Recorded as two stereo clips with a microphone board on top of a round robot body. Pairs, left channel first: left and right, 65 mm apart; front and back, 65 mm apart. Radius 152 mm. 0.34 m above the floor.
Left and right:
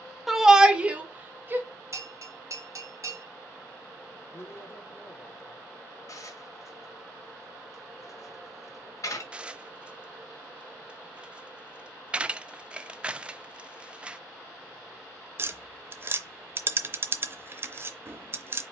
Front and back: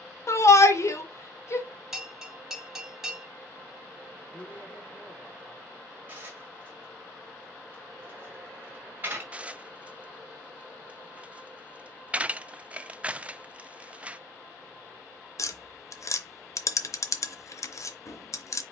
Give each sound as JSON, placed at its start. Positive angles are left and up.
{"t": 0.3, "sound": "a shout", "azimuth_deg": -5, "distance_m": 1.2}
{"t": 1.9, "sound": "a bell", "azimuth_deg": -100, "distance_m": 1.8}
{"t": 4.3, "sound": "a man speaking", "azimuth_deg": 60, "distance_m": 1.2}
{"t": 6.1, "sound": "dishes clattering", "azimuth_deg": 120, "distance_m": 1.8}
{"t": 9.3, "sound": "dishes clattering", "azimuth_deg": -140, "distance_m": 0.5}
{"t": 15.4, "sound": "tapping", "azimuth_deg": -35, "distance_m": 0.7}